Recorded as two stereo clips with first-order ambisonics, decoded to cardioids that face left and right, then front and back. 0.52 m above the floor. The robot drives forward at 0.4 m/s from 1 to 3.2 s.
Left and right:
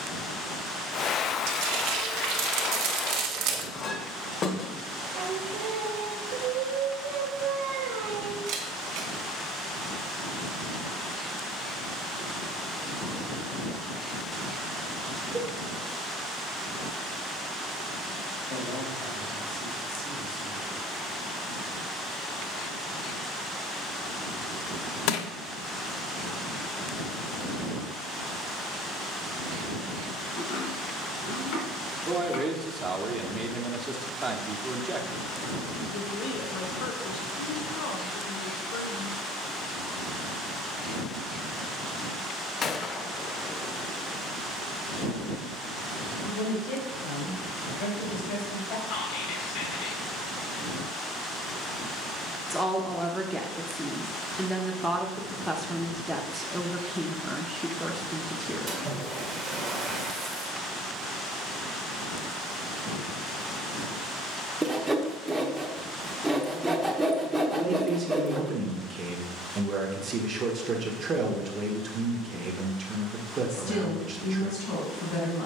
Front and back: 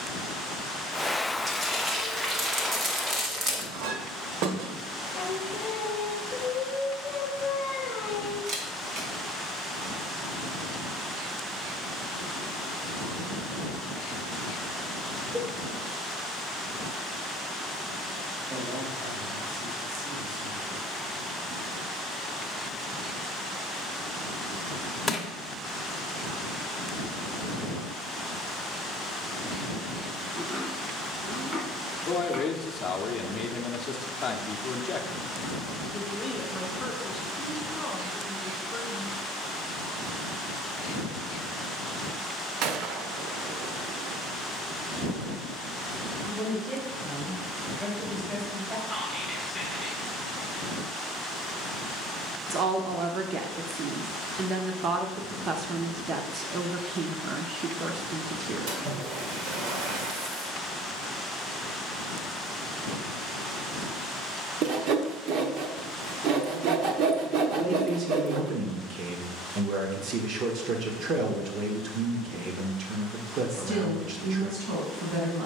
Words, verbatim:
So I raised his salary and made him an assistant timekeeper in Czech. Did you read it? My heart was too strong to be burning. When he did come, Brenda was dressed in black. It's all I'll ever get, it seems. And then the thought of the professor and his debts overcame her. She burst into tears. And where I can see the short stretch of trail which lay between the cave and the turn of the cliff. Still, we must hope for better luck.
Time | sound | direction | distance
1.5 | frying | 100° right | 1.7 m
3.7 | a clink | 155° left | 1.0 m
5.1 | singing | 70° right | 1.5 m
8.5 | a camera shutter | 125° right | 1.9 m
15.3 | a cowbell | 125° right | 0.6 m
18.5 | a man speaking | 130° left | 3.5 m
25.1 | crushing | 85° left | 0.9 m
30.3 | chopping | 115° left | 4 m
32.1 | a man speaking | 45° right | 1.0 m
35.9 | a woman speaking | 80° left | 2 m
42.6 | a gunshot | 150° left | 0.7 m
46.2 | a woman speaking | 105° left | 3 m
48.9 | whispering | 110° left | 2.5 m
52.5 | a woman speaking | straight behind | 0.8 m
58.7 | a splash | 165° right | 2 m
64.6 | sawing | 170° right | 1.0 m
67.5 | a man speaking | 145° right | 1.2 m
73.5 | a woman speaking | 140° left | 4.5 m